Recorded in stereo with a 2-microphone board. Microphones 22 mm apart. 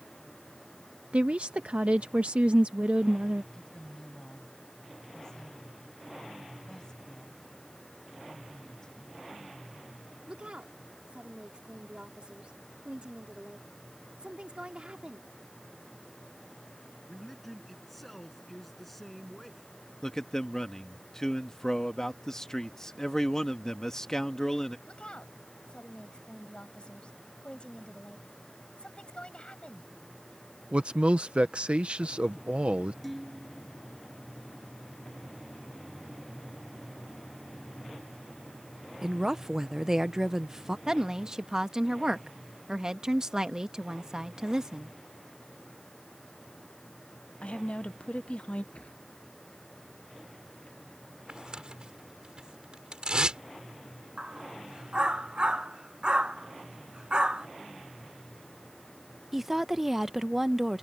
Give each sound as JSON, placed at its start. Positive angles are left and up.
{"t": 1.1, "sound": "a woman speaking", "side_deg": -75}
{"t": 3.5, "sound": "a woman speaking", "side_deg": 30}
{"t": 10.3, "sound": "a woman speaking", "side_deg": -50}
{"t": 17.1, "sound": "a man speaking", "side_deg": 5}
{"t": 20.0, "sound": "a man speaking", "side_deg": 25}
{"t": 24.9, "sound": "a woman speaking", "side_deg": 45}
{"t": 30.7, "sound": "a man speaking", "side_deg": -60}
{"t": 33.0, "sound": "dishes clattering", "side_deg": 10}
{"t": 39.0, "sound": "a woman speaking", "side_deg": -25}
{"t": 40.9, "sound": "a woman speaking", "side_deg": -25}
{"t": 47.4, "sound": "a woman speaking", "side_deg": 65}
{"t": 48.7, "sound": "a sliding door", "side_deg": 65}
{"t": 51.3, "sound": "tearing paper", "side_deg": -40}
{"t": 54.2, "sound": "a dog barking", "side_deg": -45}
{"t": 59.3, "sound": "a woman speaking", "side_deg": -15}